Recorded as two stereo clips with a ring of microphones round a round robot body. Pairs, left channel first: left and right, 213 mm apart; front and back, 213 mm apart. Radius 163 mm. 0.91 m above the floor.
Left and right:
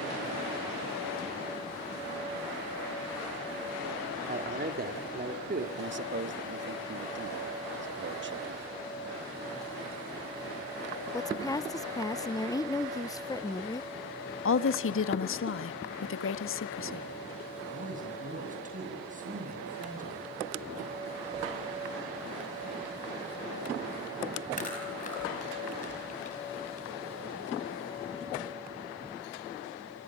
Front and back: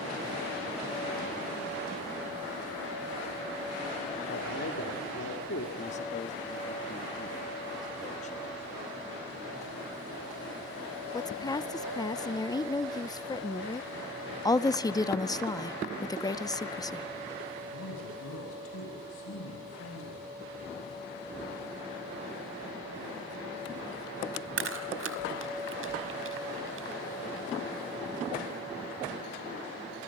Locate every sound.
4.3 s a man speaking: 45° right, 3 m
5.8 s a man speaking: 60° right, 1.6 m
11.1 s a woman speaking: 45° left, 0.7 m
14.4 s a woman speaking: 75° left, 1.6 m
17.6 s a man speaking: 35° right, 7.5 m
24.6 s chewing: 155° left, 5 m